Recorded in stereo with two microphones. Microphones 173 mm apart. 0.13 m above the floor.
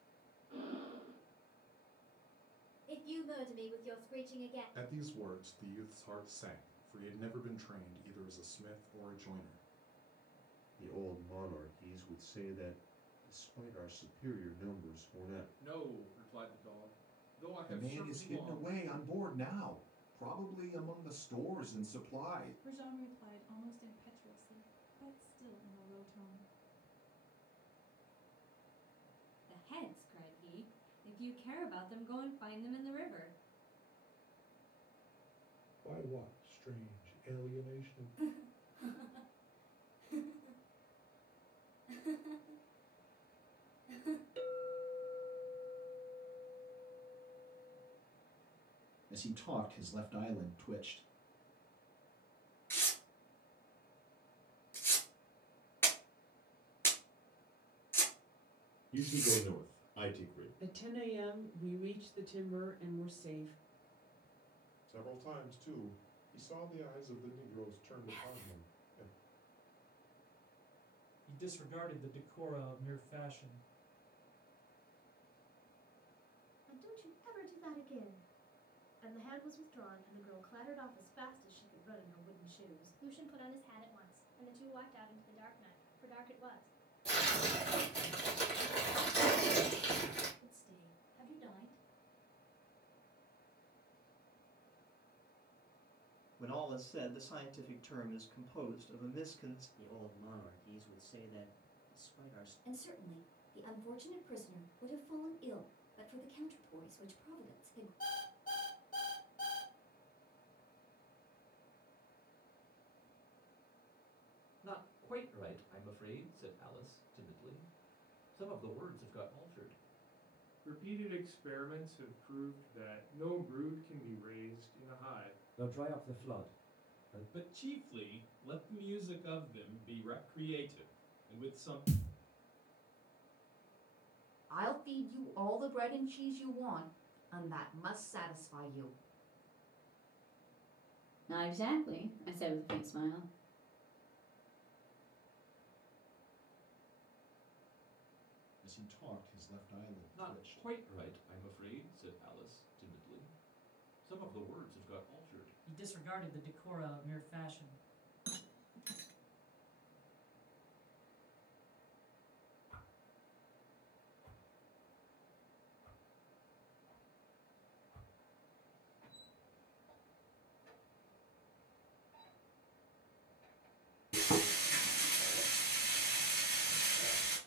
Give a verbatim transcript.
If you murder me with your screeching again... At these words, the youth's heart sank, for he had never been trained either as a smith or a joiner. The old monarchies would say that, despite our superior numbers, we're not... No, replied the dog. Though I have the man is hidden away on board now, probably among the stores and supplies. Rajan replied almost impetuously, but still in a low tone. The heads, cried he. If you care about them, go and find them in the river. By what strange alienation? As he talked, his left eyelid twitched. You should go north. I take Ridge. At ten A M, we reached the timber and were safe. Several times, too, he saw the eyes of the Negroes turned upon him. And he disregarded the decora of mere fashion. And don't you ever do that again. And the hand was withdrawn, and the girl clattered off as fast as she could run in her wooden shoes. Lucian put on his hat at once, and the two walked out into the dark night, for dark it was. But stay, have you dined? When all is said, the scientific term is composed of a miscon... The old monarchies would say that, despite our... And certainly, the unfortunate prisoner would have fallen ill, but for the counterpoise which Providence had... Not quite right, I'm afraid, said Alice timidly. Some of the words have got altered. Repeated experiments have proved that no brood can be raised in a hive. They'll dry up the flood. But, but chiefly, let the music of them be recreative, and with some... I'll feed you all the bread and cheese you want, and that must satisfy you. Not exactly, I said with a faint smile. As he talked, his left eyelid Not twitched. Quite right, I'm afraid, said Alice timidly. Some of the words have got altered. He disregarded the decora of mere fashion.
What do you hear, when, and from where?
0.5 s breathing: 35° right (ahead or behind), 1.5 m
2.9 s a woman speaking: 45° left (ahead or behind), 2.0 m
4.8 s a man speaking: 25° right (ahead or behind), 1.1 m
10.8 s a man speaking: 20° left (ahead or behind), 2 m
15.6 s a man speaking: 25° left (ahead or behind), 1.2 m
17.7 s a man speaking: 55° left (ahead or behind), 2.5 m
22.6 s a woman speaking: 15° left (ahead or behind), 1.5 m
29.5 s a woman speaking: 25° left (ahead or behind), 1.2 m
35.8 s a man speaking: 45° left (ahead or behind), 2.5 m
38.2 s laughter: 35° right (ahead or behind), 1.9 m
44.4 s a clink: 40° right (ahead or behind), 1.2 m
49.1 s a man speaking: 10° right (ahead or behind), 1.2 m
52.7 s tearing paper: 10° left (ahead or behind), 1.1 m
58.9 s a man speaking: 40° left (ahead or behind), 1.4 m
60.6 s a woman speaking: 35° right (ahead or behind), 2.0 m
64.9 s a man speaking: 35° left (ahead or behind), 2.5 m
68.1 s whispering: 20° left (ahead or behind), 1.2 m
71.3 s a man speaking: 45° left (ahead or behind), 2.5 m
76.7 s a woman speaking: 10° left (ahead or behind), 1.0 m
83.0 s a woman speaking: centre (ahead or behind), 1.5 m
87.0 s tearing paper: 30° left (ahead or behind), 2.5 m
90.4 s a woman speaking: 30° left (ahead or behind), 2.5 m
96.4 s a man speaking: 20° left (ahead or behind), 1.1 m
99.8 s a man speaking: 25° left (ahead or behind), 1.2 m
102.7 s a woman speaking: 40° left (ahead or behind), 1.9 m
108.0 s an alarm clock: 45° left (ahead or behind), 2.5 m
114.6 s a man speaking: 15° left (ahead or behind), 1.4 m
120.7 s a man speaking: 25° right (ahead or behind), 1.2 m
125.6 s a man speaking: 30° left (ahead or behind), 1.9 m
127.3 s a man speaking: 20° right (ahead or behind), 1.7 m
131.9 s a thud: 35° left (ahead or behind), 1.0 m
134.5 s a woman speaking: 15° right (ahead or behind), 1.2 m
141.3 s a woman speaking: 15° left (ahead or behind), 1.5 m
142.7 s a drawer: 30° left (ahead or behind), 0.9 m
148.6 s a man speaking: 30° left (ahead or behind), 1.9 m
150.2 s a man speaking: 30° left (ahead or behind), 1.4 m
155.7 s a man speaking: centre (ahead or behind), 1.7 m
158.3 s a rattle: 10° right (ahead or behind), 0.5 m
162.7 s a whoosh: 40° left (ahead or behind), 0.9 m
169.0 s a squeak: 60° left (ahead or behind), 2 m
174.1 s frying: 65° left (ahead or behind), 1.9 m